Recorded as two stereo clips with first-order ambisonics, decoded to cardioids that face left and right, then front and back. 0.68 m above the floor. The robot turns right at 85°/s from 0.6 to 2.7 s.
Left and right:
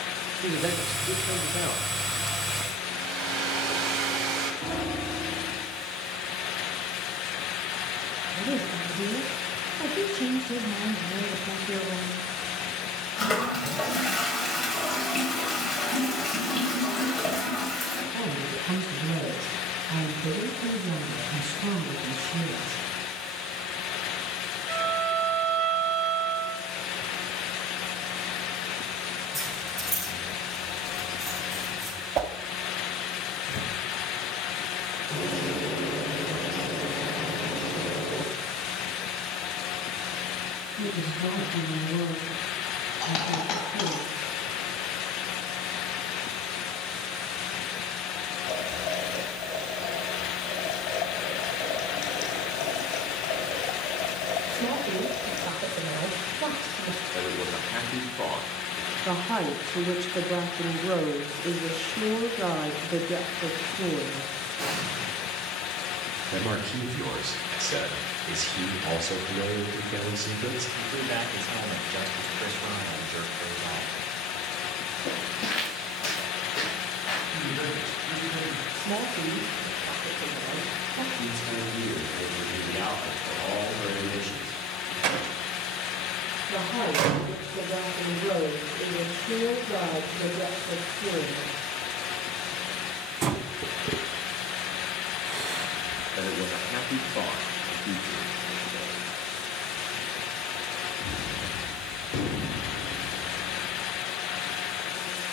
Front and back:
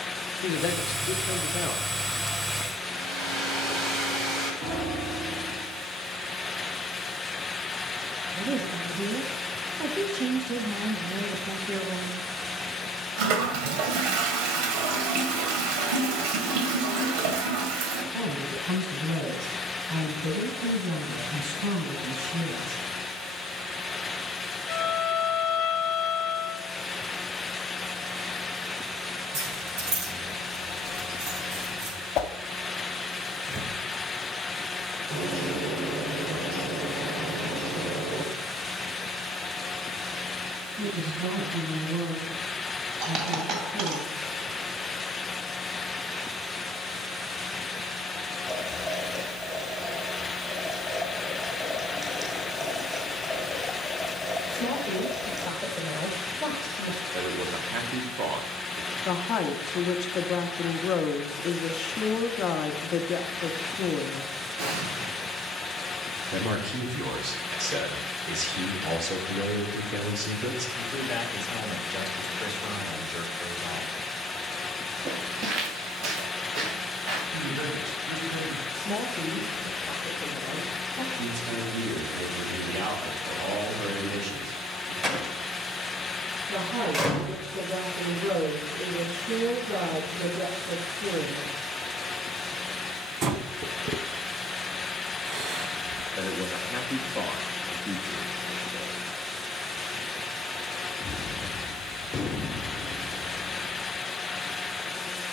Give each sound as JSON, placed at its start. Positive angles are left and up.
{"t": 0.4, "sound": "a man speaking", "azimuth_deg": -20, "distance_m": 1.4}
{"t": 2.9, "sound": "a hair dryer", "azimuth_deg": -115, "distance_m": 2.5}
{"t": 4.6, "sound": "a piano", "azimuth_deg": -150, "distance_m": 3.5}
{"t": 8.3, "sound": "a woman speaking", "azimuth_deg": 160, "distance_m": 1.1}
{"t": 13.2, "sound": "a toilet flushing", "azimuth_deg": 165, "distance_m": 1.7}
{"t": 18.1, "sound": "a woman speaking", "azimuth_deg": -125, "distance_m": 5.0}
{"t": 24.7, "sound": "a violin", "azimuth_deg": -75, "distance_m": 2.0}
{"t": 29.3, "sound": "keys jangling", "azimuth_deg": -175, "distance_m": 4.5}
{"t": 32.1, "sound": "a whoosh", "azimuth_deg": -40, "distance_m": 1.3}
{"t": 33.5, "sound": "tearing paper", "azimuth_deg": 115, "distance_m": 6.0}
{"t": 35.1, "sound": "a bird", "azimuth_deg": -170, "distance_m": 3.0}
{"t": 40.8, "sound": "a woman speaking", "azimuth_deg": 120, "distance_m": 6.0}
{"t": 43.0, "sound": "a dropped coin", "azimuth_deg": 130, "distance_m": 2.5}
{"t": 48.5, "sound": "boiling", "azimuth_deg": 90, "distance_m": 1.8}
{"t": 54.5, "sound": "a woman speaking", "azimuth_deg": -95, "distance_m": 2.5}
{"t": 57.1, "sound": "a man speaking", "azimuth_deg": 150, "distance_m": 1.6}
{"t": 59.0, "sound": "a woman speaking", "azimuth_deg": -20, "distance_m": 1.2}
{"t": 64.6, "sound": "an explosion", "azimuth_deg": -165, "distance_m": 3.5}
{"t": 66.3, "sound": "a man speaking", "azimuth_deg": -130, "distance_m": 2.5}
{"t": 70.8, "sound": "a man speaking", "azimuth_deg": -80, "distance_m": 2.0}
{"t": 75.0, "sound": "footsteps", "azimuth_deg": 135, "distance_m": 4.0}
{"t": 77.3, "sound": "a man speaking", "azimuth_deg": 150, "distance_m": 7.0}
{"t": 78.7, "sound": "a woman speaking", "azimuth_deg": -80, "distance_m": 2.0}
{"t": 81.1, "sound": "a man speaking", "azimuth_deg": 140, "distance_m": 4.0}
{"t": 85.0, "sound": "a door slam", "azimuth_deg": -100, "distance_m": 1.6}
{"t": 86.5, "sound": "a woman speaking", "azimuth_deg": 145, "distance_m": 7.0}
{"t": 93.2, "sound": "breathing", "azimuth_deg": -135, "distance_m": 0.7}
{"t": 96.2, "sound": "a man speaking", "azimuth_deg": 90, "distance_m": 0.9}
{"t": 101.0, "sound": "a gunshot", "azimuth_deg": 75, "distance_m": 1.0}